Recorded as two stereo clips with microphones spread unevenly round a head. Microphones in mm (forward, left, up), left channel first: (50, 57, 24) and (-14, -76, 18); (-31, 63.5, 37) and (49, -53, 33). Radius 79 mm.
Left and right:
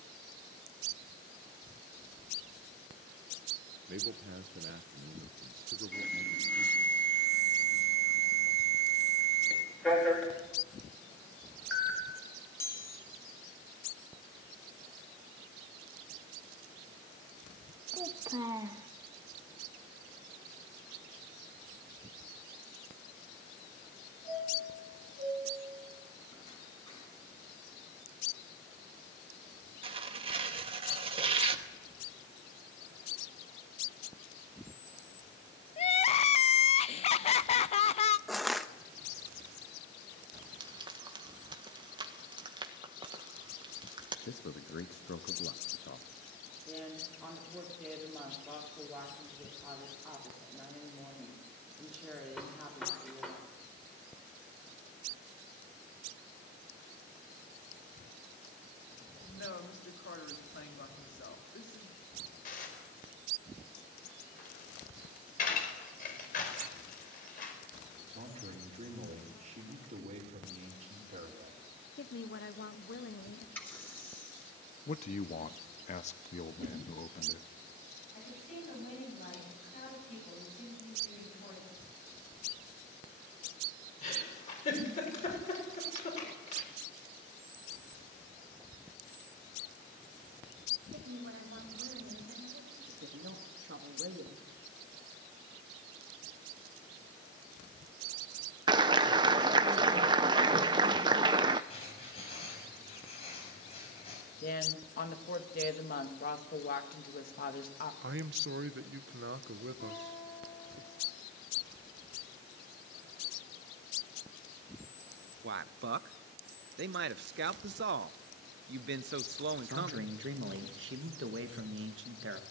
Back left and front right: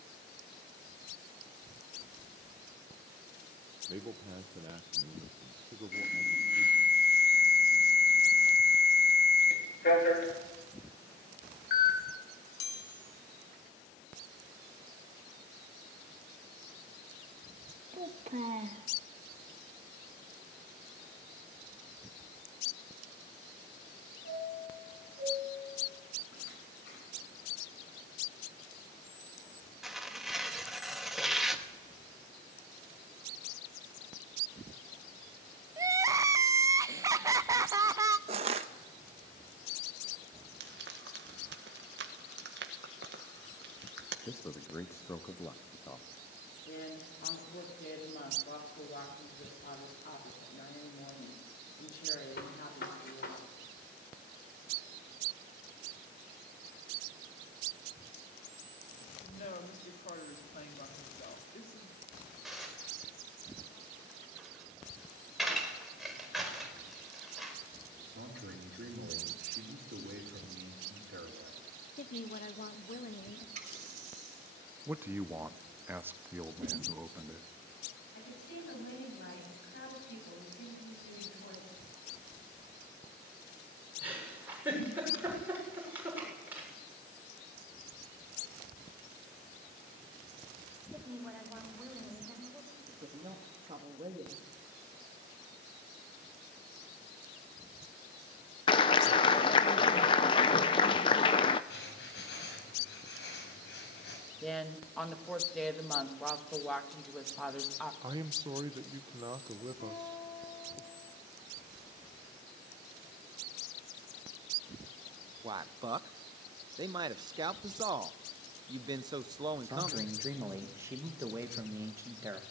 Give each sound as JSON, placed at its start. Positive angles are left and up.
{"t": 3.9, "sound": "a man speaking", "azimuth_deg": -115, "distance_m": 0.7}
{"t": 5.9, "sound": "an alarm", "azimuth_deg": 150, "distance_m": 5.5}
{"t": 12.6, "sound": "a chime", "azimuth_deg": 140, "distance_m": 3.5}
{"t": 17.9, "sound": "a child speaking", "azimuth_deg": -60, "distance_m": 1.0}
{"t": 24.2, "sound": "a chime", "azimuth_deg": 130, "distance_m": 9.5}
{"t": 29.8, "sound": "tearing paper", "azimuth_deg": -145, "distance_m": 1.0}
{"t": 35.8, "sound": "crying", "azimuth_deg": 15, "distance_m": 0.5}
{"t": 38.3, "sound": "crushing", "azimuth_deg": -25, "distance_m": 1.0}
{"t": 40.6, "sound": "frying", "azimuth_deg": -55, "distance_m": 1.7}
{"t": 44.2, "sound": "a man speaking", "azimuth_deg": 50, "distance_m": 0.9}
{"t": 46.7, "sound": "a woman speaking", "azimuth_deg": 155, "distance_m": 3.0}
{"t": 52.4, "sound": "a gunshot", "azimuth_deg": 155, "distance_m": 3.0}
{"t": 59.2, "sound": "a woman speaking", "azimuth_deg": 85, "distance_m": 3.0}
{"t": 62.5, "sound": "dishes clattering", "azimuth_deg": 35, "distance_m": 5.0}
{"t": 68.1, "sound": "a man speaking", "azimuth_deg": -75, "distance_m": 3.5}
{"t": 72.0, "sound": "a woman speaking", "azimuth_deg": 90, "distance_m": 1.2}
{"t": 73.5, "sound": "a running tap", "azimuth_deg": -15, "distance_m": 3.5}
{"t": 74.9, "sound": "a man speaking", "azimuth_deg": 20, "distance_m": 0.9}
{"t": 76.6, "sound": "a whoosh", "azimuth_deg": -90, "distance_m": 4.0}
{"t": 78.1, "sound": "a woman speaking", "azimuth_deg": 115, "distance_m": 10.0}
{"t": 84.0, "sound": "a giggle", "azimuth_deg": 25, "distance_m": 6.5}
{"t": 90.9, "sound": "a woman speaking", "azimuth_deg": -135, "distance_m": 3.5}
{"t": 92.9, "sound": "a woman speaking", "azimuth_deg": -115, "distance_m": 2.0}
{"t": 98.7, "sound": "a clap", "azimuth_deg": 180, "distance_m": 0.7}
{"t": 101.7, "sound": "writing", "azimuth_deg": 120, "distance_m": 7.0}
{"t": 104.4, "sound": "a woman speaking", "azimuth_deg": 35, "distance_m": 2.0}
{"t": 108.0, "sound": "a man speaking", "azimuth_deg": -120, "distance_m": 0.9}
{"t": 109.8, "sound": "a guitar", "azimuth_deg": 95, "distance_m": 9.0}
{"t": 115.4, "sound": "a man speaking", "azimuth_deg": -120, "distance_m": 0.6}
{"t": 119.6, "sound": "a man speaking", "azimuth_deg": -130, "distance_m": 1.6}